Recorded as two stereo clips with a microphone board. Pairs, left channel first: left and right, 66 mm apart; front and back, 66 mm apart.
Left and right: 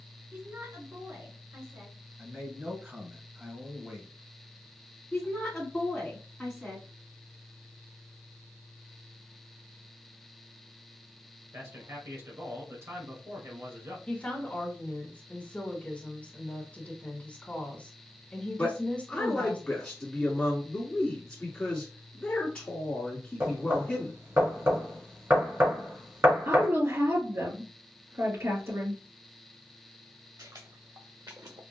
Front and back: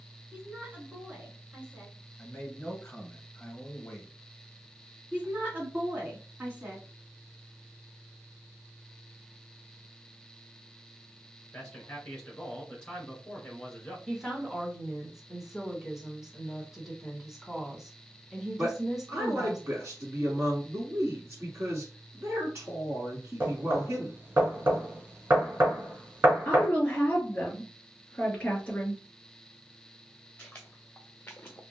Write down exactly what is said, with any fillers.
He's not a boy, I said. I made no comment. I only waited. He's not a boy, I said. Best and happiest of all, the time before him was up. He found arguments and syllogisms enough to defend his cause, and he but dismissed I like best to be among the weeds, because they're tall and keep me well hidden. I will have them, cried Catherine.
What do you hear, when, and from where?
0.3 s a woman speaking: 120° right, 1.8 m
2.2 s a man speaking: 55° right, 1.4 m
5.1 s a woman speaking: 170° left, 1.5 m
11.5 s a man speaking: 75° right, 1.6 m
14.1 s a woman speaking: 105° left, 1.2 m
18.6 s a man speaking: 155° left, 1.4 m
23.4 s knocking: 130° right, 1.5 m
26.4 s a woman speaking: 60° right, 2.5 m
30.4 s footsteps: 70° right, 1.6 m; by 31.6 s 65° right, 0.8 m